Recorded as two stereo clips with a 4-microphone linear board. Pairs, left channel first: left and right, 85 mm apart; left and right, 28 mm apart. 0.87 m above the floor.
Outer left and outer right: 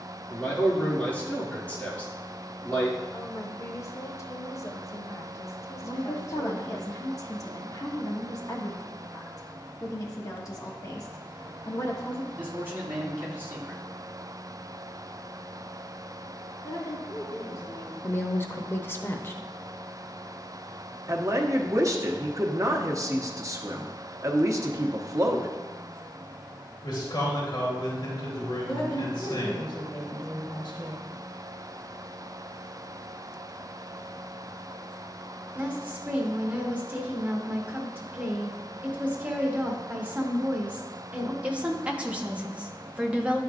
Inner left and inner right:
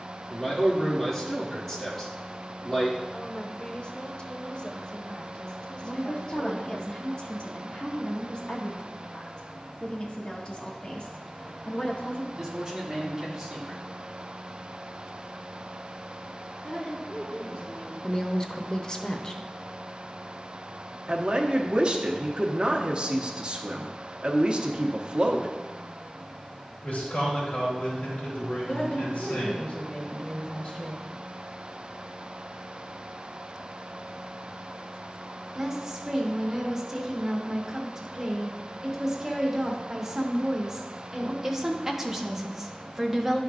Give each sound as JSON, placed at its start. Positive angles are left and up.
{"t": 0.3, "sound": "a man speaking", "side_deg": 20, "distance_m": 2.5}
{"t": 3.1, "sound": "a woman speaking", "side_deg": 35, "distance_m": 0.9}
{"t": 5.8, "sound": "a woman speaking", "side_deg": 45, "distance_m": 1.1}
{"t": 12.3, "sound": "a man speaking", "side_deg": -25, "distance_m": 2.5}
{"t": 16.6, "sound": "a woman speaking", "side_deg": 40, "distance_m": 3.0}
{"t": 18.0, "sound": "a woman speaking", "side_deg": 25, "distance_m": 0.8}
{"t": 21.1, "sound": "a woman speaking", "side_deg": -40, "distance_m": 0.9}
{"t": 26.8, "sound": "a man speaking", "side_deg": 60, "distance_m": 3.0}
{"t": 28.7, "sound": "a woman speaking", "side_deg": 80, "distance_m": 2.0}
{"t": 35.5, "sound": "a woman speaking", "side_deg": -20, "distance_m": 1.2}
{"t": 41.4, "sound": "a woman speaking", "side_deg": -15, "distance_m": 1.1}